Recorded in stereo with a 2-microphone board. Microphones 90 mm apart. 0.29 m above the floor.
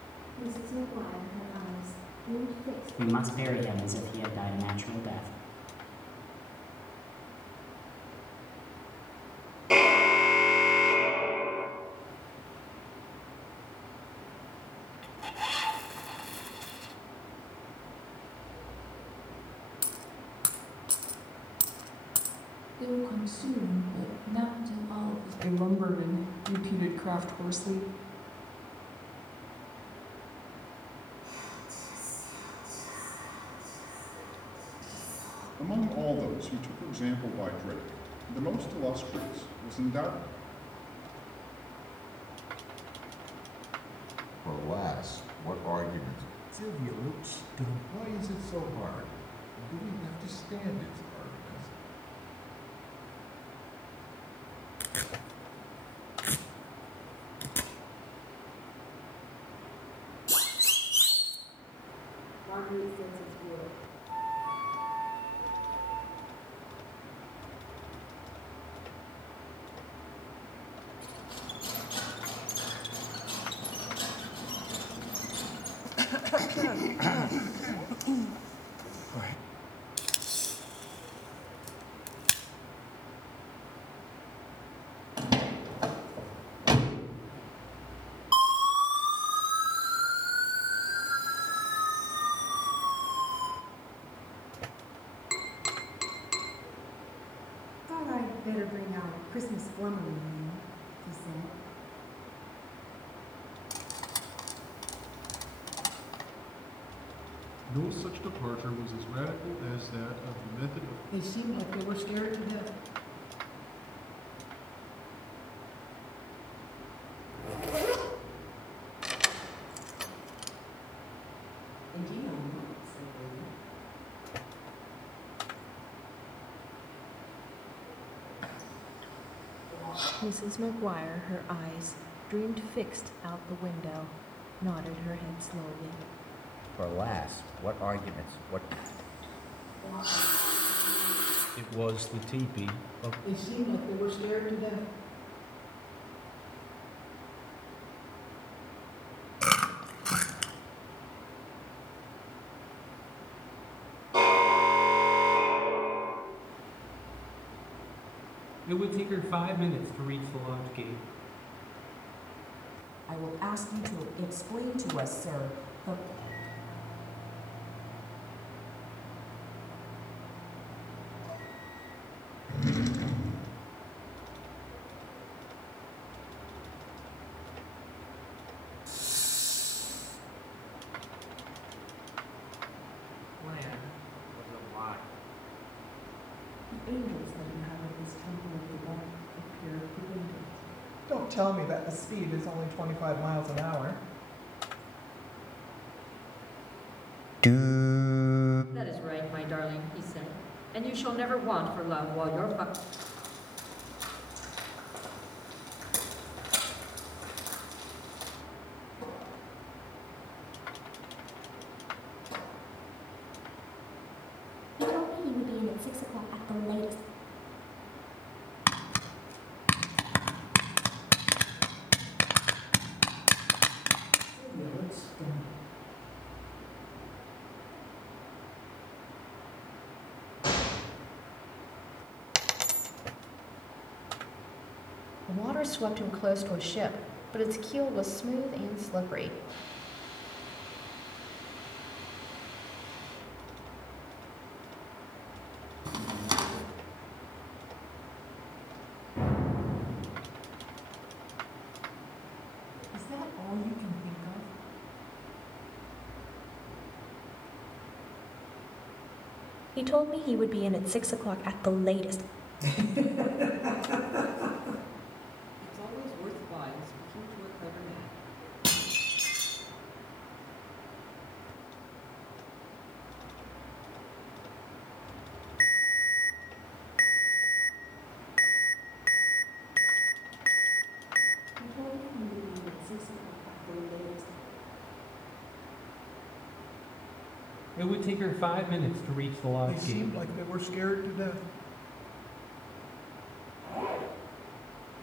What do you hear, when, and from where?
0.4 s a woman speaking: 60° right (ahead or behind), 7.5 m; by 2.9 s 45° right (ahead or behind), 6.5 m
3.0 s a man speaking: 30° left (ahead or behind), 3.5 m
9.7 s a car horn: 5° right (ahead or behind), 2.5 m
15.0 s a bird: centre (ahead or behind), 1.1 m
19.8 s a dropped coin: 75° right (ahead or behind), 1.1 m
22.8 s a woman speaking: 70° right (ahead or behind), 5.5 m
25.4 s a woman speaking: 55° right (ahead or behind), 2.5 m
31.2 s whispering: 55° right (ahead or behind), 5 m
35.6 s a man speaking: 10° right (ahead or behind), 4.5 m
39.1 s a snare drum: 75° left (ahead or behind), 5.5 m
44.5 s a man speaking: 50° left (ahead or behind), 2.0 m
46.5 s a man speaking: 25° right (ahead or behind), 1.9 m
47.9 s a man speaking: 5° left (ahead or behind), 4.5 m
54.8 s tearing paper: 25° left (ahead or behind), 0.9 m
60.3 s a siren: 40° left (ahead or behind), 2.5 m; by 61.4 s 35° left (ahead or behind), 1.8 m
62.4 s a woman speaking: 80° left, 8.5 m
64.1 s a flute: 80° right, 7 m
71.0 s cutlery clinking: 75° left (ahead or behind), 4.5 m
75.8 s throat clearing: 40° left (ahead or behind), 0.5 m
80.0 s tape being pulled: 5° left (ahead or behind), 0.9 m
85.2 s a door slam: 55° right (ahead or behind), 1.6 m
88.3 s a siren: 75° right (ahead or behind), 5 m; by 93.5 s 40° right (ahead or behind), 4.5 m
95.3 s tapping: 5° right (ahead or behind), 2.5 m
97.9 s a woman speaking: 40° right (ahead or behind), 4.5 m
103.7 s cutlery clinking: 50° left (ahead or behind), 1.2 m
107.7 s a man speaking: 20° right (ahead or behind), 2 m
111.1 s a man speaking: 70° left (ahead or behind), 3 m
117.3 s a zipper: 20° right (ahead or behind), 3.5 m
119.0 s keys jangling: 5° right (ahead or behind), 0.6 m
121.9 s a woman speaking: 45° left (ahead or behind), 9.5 m
128.4 s a running tap: 60° left (ahead or behind), 2.5 m
130.2 s a woman speaking: 15° right (ahead or behind), 0.9 m
136.8 s a man speaking: 20° left (ahead or behind), 0.9 m
138.7 s a running tap: 75° left (ahead or behind), 3 m
141.6 s a man speaking: 10° left (ahead or behind), 0.9 m
143.2 s a man speaking: 65° left (ahead or behind), 8.5 m
149.4 s chewing: 10° left (ahead or behind), 0.7 m
154.1 s a car horn: 55° right (ahead or behind), 5.5 m
158.7 s a man speaking: 20° right (ahead or behind), 2.5 m
163.1 s a woman speaking: 40° right (ahead or behind), 2.5 m
166.1 s a microwave: 80° left, 8 m
172.5 s a drawer: 40° left (ahead or behind), 1.1 m
178.9 s a hiss: 40° right (ahead or behind), 1.8 m
183.2 s a man speaking: 50° right (ahead or behind), 2.5 m
186.7 s a woman speaking: 20° right (ahead or behind), 5 m
191.1 s a woman speaking: 40° right (ahead or behind), 1.6 m
197.4 s singing: 40° left (ahead or behind), 0.6 m
198.7 s a woman speaking: centre (ahead or behind), 4.5 m
202.7 s frying: 50° right (ahead or behind), 5.5 m
209.0 s a cupboard door: 70° left (ahead or behind), 5 m
214.8 s a woman speaking: 60° right (ahead or behind), 2 m
218.7 s tapping: 25° left (ahead or behind), 0.8 m
224.3 s a man speaking: 30° left (ahead or behind), 8.5 m
230.4 s an explosion: 70° left (ahead or behind), 5 m
232.3 s a dropped coin: 10° right (ahead or behind), 0.7 m
235.3 s a woman speaking: 5° right (ahead or behind), 1.6 m
239.5 s a hiss: 50° left (ahead or behind), 9.5 m
245.8 s a crack: 55° right (ahead or behind), 1.6 m
249.2 s an explosion: 25° left (ahead or behind), 6 m
252.9 s a woman speaking: 35° right (ahead or behind), 3 m
259.8 s a woman speaking: 5° right (ahead or behind), 1.2 m
262.6 s a giggle: 35° right (ahead or behind), 7.5 m
265.6 s a man speaking: 50° right (ahead or behind), 4.5 m
268.6 s dishes clattering: 70° right (ahead or behind), 5.5 m
275.6 s a ringtone: 30° left (ahead or behind), 0.8 m
281.6 s a woman speaking: 55° right (ahead or behind), 6.5 m
287.8 s a man speaking: 15° left (ahead or behind), 1.3 m
289.7 s a man speaking: 30° left (ahead or behind), 1.4 m
293.6 s a zipper: 25° right (ahead or behind), 9.5 m